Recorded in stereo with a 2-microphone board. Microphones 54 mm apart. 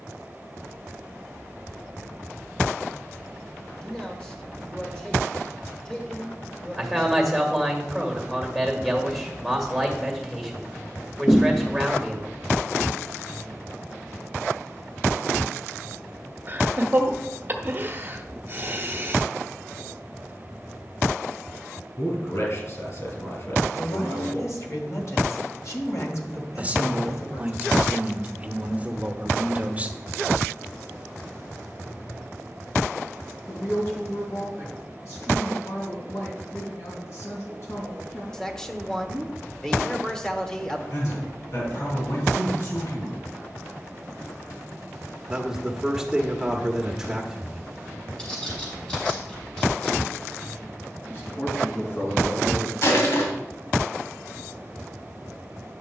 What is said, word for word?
I found myself lying prone upon a bed of yellowish, moss-like vegetation, which stretched around me in Good gracious, I said to my friend. One of the street legends, she ranks with the best symbol of the light gleamed in one of the lower windows. The wheels were revolving, a streaming arrow of light leading out of the central tunnel of Temple. Section one, the universality of... Benton, that prowler went through Mitsuki. That was the first thing about her that attracted me. These poor people fell in love with her.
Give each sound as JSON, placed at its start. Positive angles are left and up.
{"t": 3.8, "sound": "a man speaking", "side_deg": 10, "distance_m": 1.3}
{"t": 6.8, "sound": "a man speaking", "side_deg": 0, "distance_m": 1.8}
{"t": 11.3, "sound": "a thud", "side_deg": 70, "distance_m": 5.0}
{"t": 16.5, "sound": "laughter", "side_deg": -35, "distance_m": 1.0}
{"t": 22.0, "sound": "a man speaking", "side_deg": 60, "distance_m": 4.0}
{"t": 23.7, "sound": "a woman speaking", "side_deg": 55, "distance_m": 1.8}
{"t": 26.6, "sound": "a man speaking", "side_deg": -25, "distance_m": 0.8}
{"t": 33.5, "sound": "a woman speaking", "side_deg": 50, "distance_m": 3.5}
{"t": 38.3, "sound": "a man speaking", "side_deg": 10, "distance_m": 0.9}
{"t": 40.9, "sound": "a man speaking", "side_deg": 75, "distance_m": 4.5}
{"t": 45.3, "sound": "a man speaking", "side_deg": -10, "distance_m": 1.3}
{"t": 48.2, "sound": "a bird", "side_deg": 15, "distance_m": 4.5}
{"t": 51.1, "sound": "a man speaking", "side_deg": 40, "distance_m": 4.0}
{"t": 52.8, "sound": "crushing", "side_deg": 60, "distance_m": 2.5}